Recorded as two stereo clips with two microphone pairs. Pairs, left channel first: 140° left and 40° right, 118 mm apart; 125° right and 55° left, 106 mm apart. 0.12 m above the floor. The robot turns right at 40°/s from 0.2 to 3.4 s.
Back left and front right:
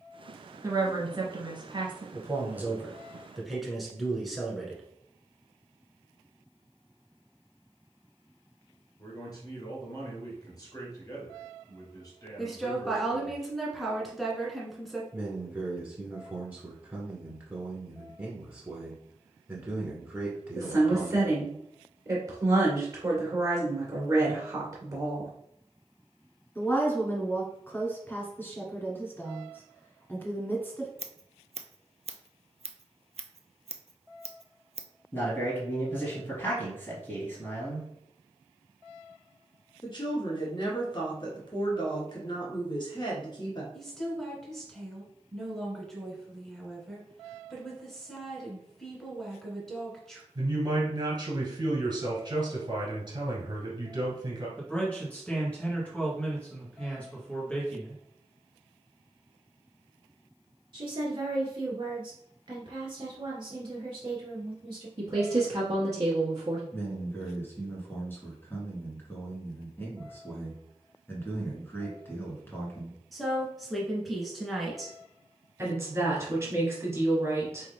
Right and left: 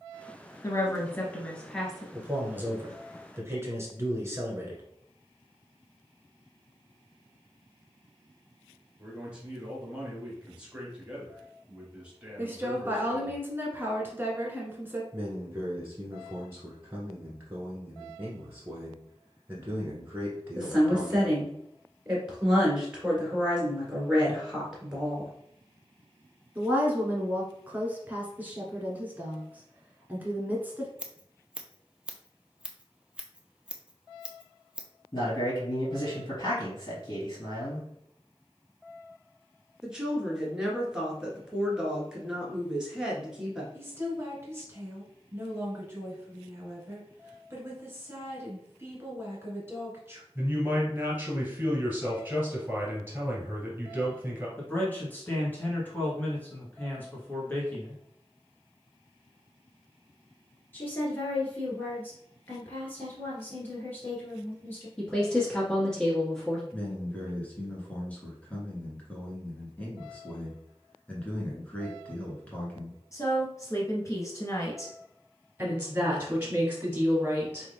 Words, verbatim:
The Reverend Septimus passed it. The poem was over. The patroness duly celebrated. We're going to need all the money we can scrape together with this damn... They strove by all the means in their power to divert him from Septimus. Men in various uniforms were coming and going in an aimless way, and doing a great deal. The sun was setting. It plunged toward the horizon like a red-hot ball. The wise woman walked close past the shepherd and his dogs, and through the midst of... Not a very convenient position for packing, said Katie, smiling. The children had never thought that the poor dog could not move his head to keep up. He still wagged his tail, no longer joyfully, however, but with the sad and feeble wag of a dog. And you might naturally feel yourself justified in telling her that you don't think up. The bread should stand ten or twelve minutes in the pans before baking it. She said very few words and passed at once into her stateroom with Mister He placed his cup on the table before him. Men in various uniforms were coming and going in an aimless way, and doing a great deal of talking. So, sleep in peace tonight. And it's that which makes the deal right.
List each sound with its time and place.
0.6 s a woman speaking: 85° right, 1.4 m; by 2.0 s 30° right, 1.4 m
2.1 s a man speaking: 5° right, 1.4 m; by 4.8 s 45° left, 1.4 m
9.0 s a man speaking: 130° left, 2 m
12.4 s a woman speaking: 45° left, 1.2 m
15.1 s a man speaking: 15° left, 1.2 m
20.6 s a woman speaking: 15° right, 1.9 m
26.6 s a woman speaking: 100° left, 1.2 m
31.0 s scissors: 20° right, 0.6 m
35.1 s a man speaking: 160° right, 2 m
39.8 s a woman speaking: 135° left, 1.6 m
43.7 s a woman speaking: 55° left, 1.6 m
50.4 s a man speaking: 5° right, 1.9 m
54.6 s a man speaking: 160° right, 1.4 m
60.7 s a woman speaking: 60° right, 1.6 m
65.0 s a woman speaking: 45° right, 1.5 m
66.7 s a man speaking: straight behind, 1.6 m
73.1 s a woman speaking: 130° right, 1.4 m
75.6 s a woman speaking: 5° left, 1.9 m